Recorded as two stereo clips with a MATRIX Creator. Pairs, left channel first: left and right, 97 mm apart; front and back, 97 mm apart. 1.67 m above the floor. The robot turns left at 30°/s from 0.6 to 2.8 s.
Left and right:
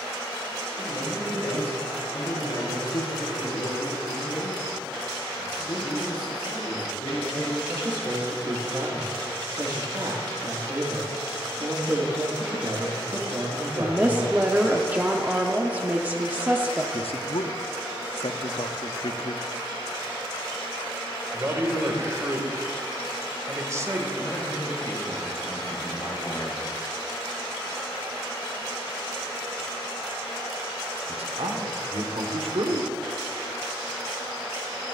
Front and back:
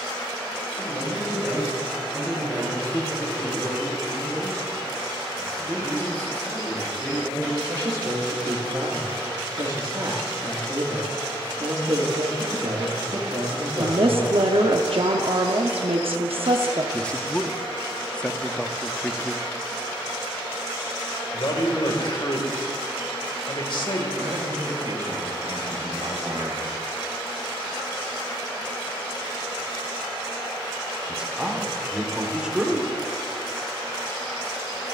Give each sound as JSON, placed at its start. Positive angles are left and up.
{"t": 0.8, "sound": "a man speaking", "azimuth_deg": 135, "distance_m": 5.0}
{"t": 7.7, "sound": "a man speaking", "azimuth_deg": -130, "distance_m": 5.0}
{"t": 13.8, "sound": "a woman speaking", "azimuth_deg": -160, "distance_m": 0.7}
{"t": 16.9, "sound": "a man speaking", "azimuth_deg": 80, "distance_m": 0.6}
{"t": 21.3, "sound": "a man speaking", "azimuth_deg": -35, "distance_m": 1.8}
{"t": 24.2, "sound": "a man speaking", "azimuth_deg": 140, "distance_m": 3.0}
{"t": 31.1, "sound": "a man speaking", "azimuth_deg": -100, "distance_m": 1.3}